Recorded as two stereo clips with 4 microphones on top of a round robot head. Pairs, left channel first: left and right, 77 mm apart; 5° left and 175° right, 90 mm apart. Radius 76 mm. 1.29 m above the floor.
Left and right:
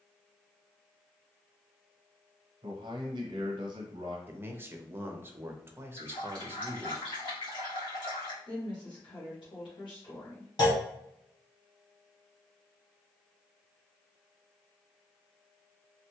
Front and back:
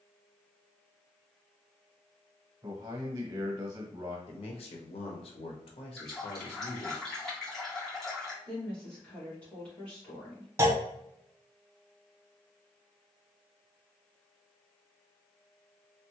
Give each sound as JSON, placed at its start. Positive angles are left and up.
{"t": 2.6, "sound": "a man speaking", "azimuth_deg": -120, "distance_m": 0.8}
{"t": 4.3, "sound": "a man speaking", "azimuth_deg": -30, "distance_m": 0.7}
{"t": 6.0, "sound": "a running tap", "azimuth_deg": 90, "distance_m": 1.9}
{"t": 8.4, "sound": "a woman speaking", "azimuth_deg": 80, "distance_m": 1.9}
{"t": 10.6, "sound": "a clunk", "azimuth_deg": 125, "distance_m": 0.9}